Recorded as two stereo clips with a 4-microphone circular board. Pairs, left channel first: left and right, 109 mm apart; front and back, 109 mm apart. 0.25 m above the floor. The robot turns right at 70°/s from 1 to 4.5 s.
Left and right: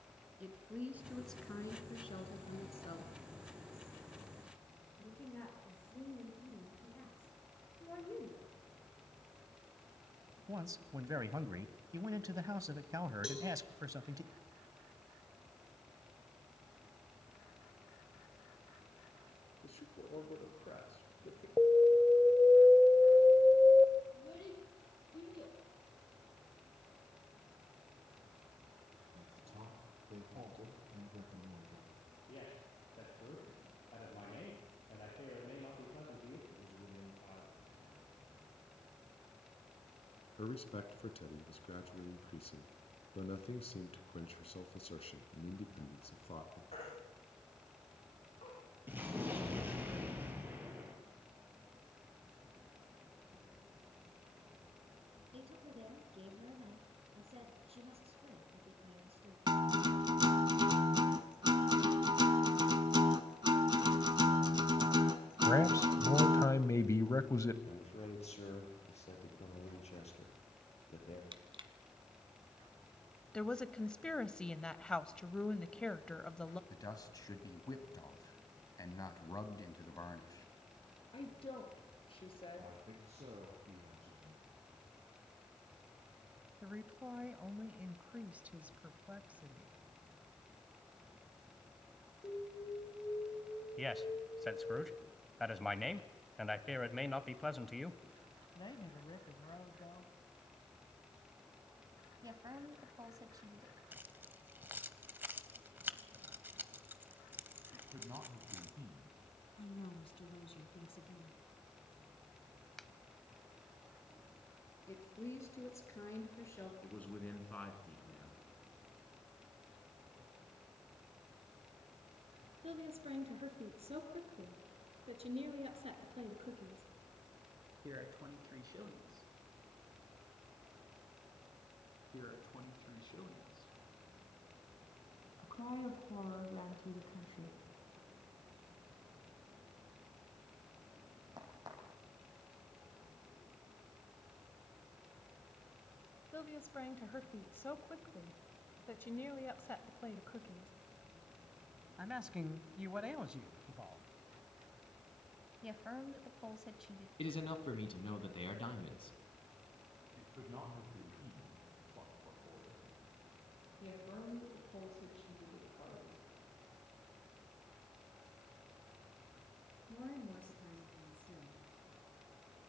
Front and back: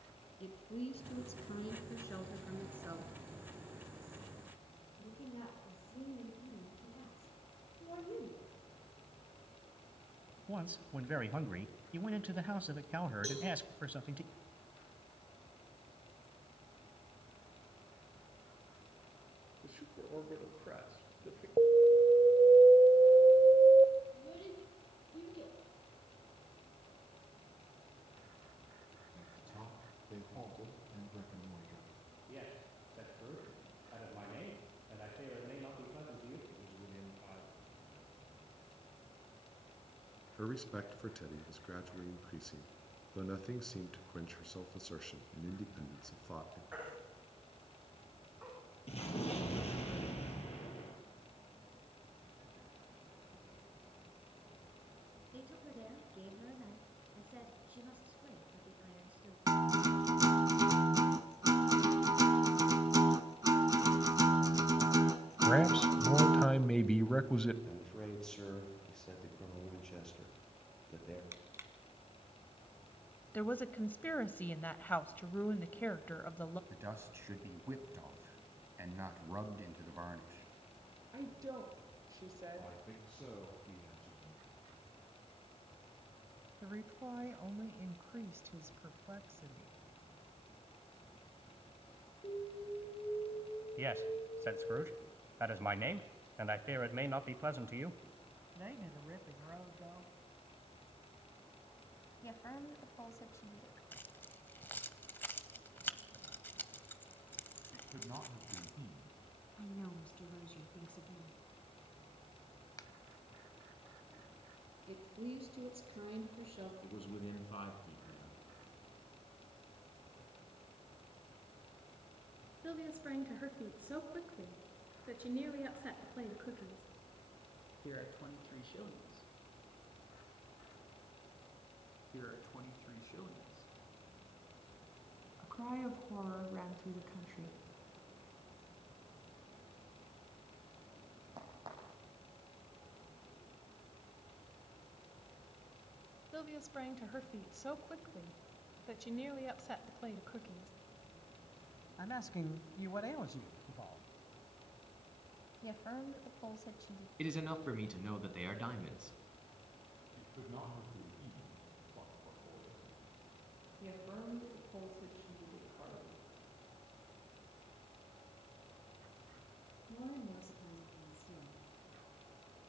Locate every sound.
0.4 s a woman speaking: 15° right, 3 m; by 3.1 s 135° left, 3 m
5.0 s a woman speaking: 20° left, 6 m
10.5 s a man speaking: 115° right, 1.1 m
13.2 s a cowbell: 175° right, 5 m
19.6 s a man speaking: 105° left, 4 m
21.6 s an alarm: 175° right, 0.9 m
24.1 s a child speaking: 45° left, 6 m
29.1 s a man speaking: 105° right, 7.5 m
32.3 s a man speaking: 105° left, 6.5 m
36.5 s a man speaking: 90° left, 5.5 m
40.4 s a man speaking: 85° left, 2.5 m
46.7 s a baby crying: 100° left, 9.5 m
48.9 s an explosion: 20° right, 4 m
55.3 s a woman speaking: 105° right, 3.5 m
59.5 s a guitar: 130° right, 1.2 m
65.5 s a man speaking: 75° left, 1.0 m
67.6 s a man speaking: 85° left, 5.5 m
71.3 s crushing: 120° right, 1.7 m
73.3 s a woman speaking: 25° left, 0.9 m
76.7 s a man speaking: 125° left, 1.5 m
81.1 s a woman speaking: 125° left, 5 m
82.5 s a man speaking: 80° right, 5 m
86.6 s a woman speaking: 150° right, 1.0 m
92.2 s an alarm: 40° left, 5.5 m
93.8 s a man speaking: straight behind, 1.0 m
98.5 s a man speaking: 115° left, 1.5 m
102.2 s a woman speaking: 50° right, 1.4 m
103.9 s keys jangling: 45° right, 0.8 m
107.7 s a man speaking: 130° right, 1.6 m
109.6 s a woman speaking: 75° left, 2 m
112.8 s a finger snap: 5° left, 0.9 m
114.9 s a woman speaking: 155° left, 5 m
116.8 s a man speaking: 15° left, 3 m
122.6 s a woman speaking: 105° right, 3.5 m
127.8 s a man speaking: 40° right, 3 m
132.1 s a man speaking: 55° left, 2.5 m
135.4 s a woman speaking: 90° left, 2 m
141.4 s a crack: 140° right, 7 m
146.3 s a woman speaking: 90° left, 1.0 m
152.0 s a man speaking: 15° right, 1.0 m
155.6 s a woman speaking: 10° right, 1.2 m
157.2 s a man speaking: 100° left, 2.5 m
160.2 s a man speaking: 150° right, 8 m
163.8 s a woman speaking: 110° left, 8.5 m
169.9 s a woman speaking: 15° left, 4 m